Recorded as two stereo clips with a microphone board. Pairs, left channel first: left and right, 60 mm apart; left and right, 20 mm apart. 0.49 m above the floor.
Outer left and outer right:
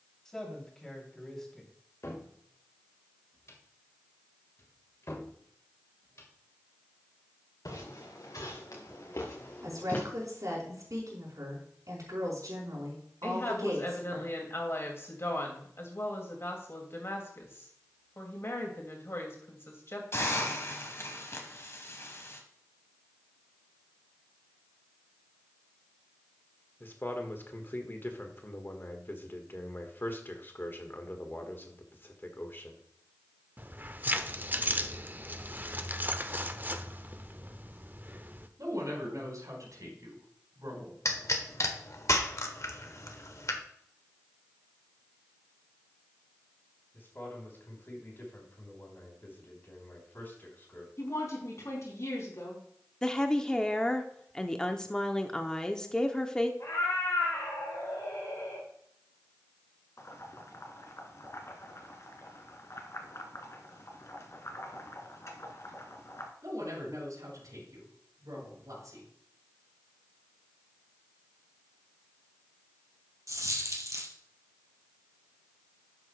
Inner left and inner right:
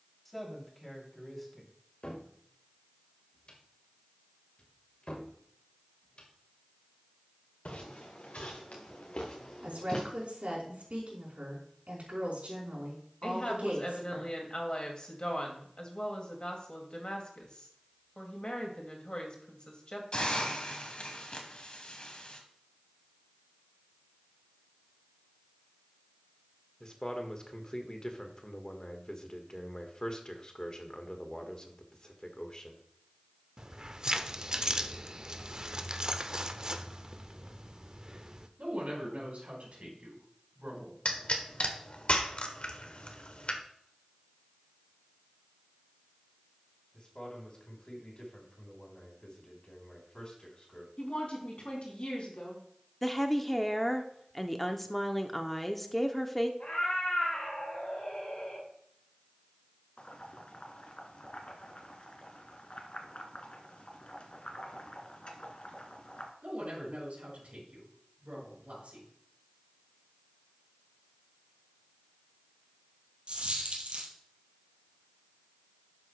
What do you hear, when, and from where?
0.2 s a man speaking: 10° left (ahead or behind), 3 m
2.0 s a cupboard door: 55° left (ahead or behind), 1.9 m
7.7 s footsteps: 80° left, 3.5 m; by 10.1 s 30° left (ahead or behind), 3 m
9.6 s a woman speaking: 75° right (ahead or behind), 5 m
13.2 s a woman speaking: 45° left (ahead or behind), 2.5 m
20.1 s a hiss: 45° left (ahead or behind), 1.5 m
26.8 s a man speaking: 40° left (ahead or behind), 1.5 m
33.6 s keys jangling: 35° right (ahead or behind), 0.6 m
38.6 s a woman speaking: 75° right (ahead or behind), 4.5 m
41.0 s a pop: 60° left (ahead or behind), 1.2 m
46.9 s a man speaking: 40° left (ahead or behind), 3.5 m
51.0 s a woman speaking: 55° left (ahead or behind), 4 m
53.0 s a woman speaking: 15° left (ahead or behind), 0.9 m
56.6 s a cat meowing: 60° left (ahead or behind), 5.5 m
60.0 s boiling: 55° left (ahead or behind), 1.7 m
66.4 s a woman speaking: 80° right, 5.5 m
73.3 s a dropped coin: 65° right (ahead or behind), 2 m